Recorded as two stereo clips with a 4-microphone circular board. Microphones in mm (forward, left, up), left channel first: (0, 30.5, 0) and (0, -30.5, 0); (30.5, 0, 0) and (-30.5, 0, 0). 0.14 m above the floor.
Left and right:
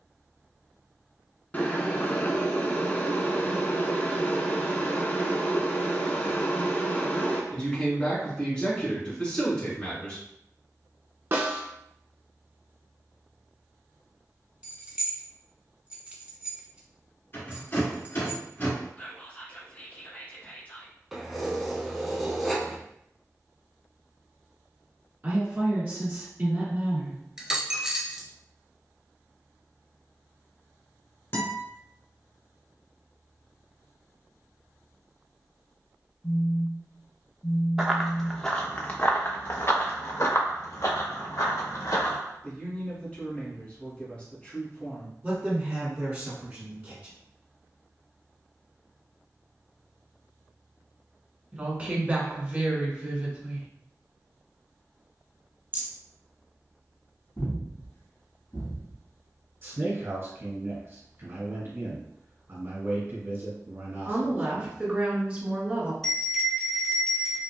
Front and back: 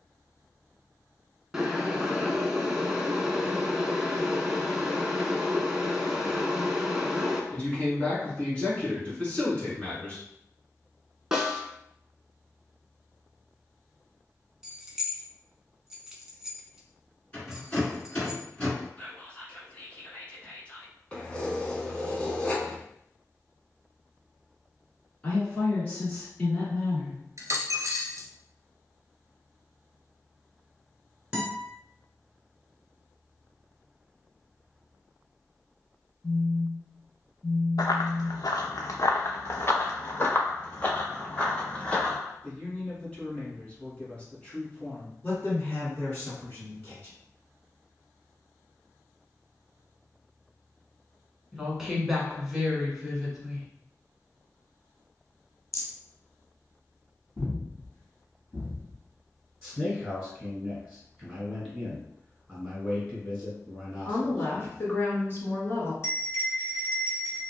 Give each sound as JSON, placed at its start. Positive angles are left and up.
{"t": 1.5, "sound": "boiling", "azimuth_deg": 105, "distance_m": 0.6}
{"t": 7.5, "sound": "a man speaking", "azimuth_deg": 40, "distance_m": 1.8}
{"t": 11.3, "sound": "a snare drum", "azimuth_deg": -110, "distance_m": 0.7}
{"t": 14.6, "sound": "keys jangling", "azimuth_deg": -115, "distance_m": 0.7}
{"t": 17.3, "sound": "a rattle", "azimuth_deg": 65, "distance_m": 1.6}
{"t": 19.0, "sound": "whispering", "azimuth_deg": 50, "distance_m": 1.2}
{"t": 21.1, "sound": "keys jangling", "azimuth_deg": 0, "distance_m": 0.8}
{"t": 25.2, "sound": "a woman speaking", "azimuth_deg": -60, "distance_m": 1.4}
{"t": 27.4, "sound": "a dropped coin", "azimuth_deg": -170, "distance_m": 0.7}
{"t": 31.3, "sound": "a guitar", "azimuth_deg": 110, "distance_m": 1.3}
{"t": 36.2, "sound": "a phone buzzing", "azimuth_deg": 85, "distance_m": 0.7}
{"t": 37.8, "sound": "running footsteps", "azimuth_deg": -10, "distance_m": 0.9}
{"t": 42.4, "sound": "a man speaking", "azimuth_deg": 50, "distance_m": 1.4}
{"t": 45.2, "sound": "a man speaking", "azimuth_deg": -45, "distance_m": 1.6}
{"t": 51.5, "sound": "a woman speaking", "azimuth_deg": -110, "distance_m": 1.2}
{"t": 55.7, "sound": "a rattle", "azimuth_deg": -35, "distance_m": 0.8}
{"t": 57.4, "sound": "breathing", "azimuth_deg": 60, "distance_m": 1.7}
{"t": 59.6, "sound": "a man speaking", "azimuth_deg": -90, "distance_m": 1.7}
{"t": 64.0, "sound": "a woman speaking", "azimuth_deg": -30, "distance_m": 1.4}
{"t": 66.0, "sound": "a bell", "azimuth_deg": 15, "distance_m": 1.1}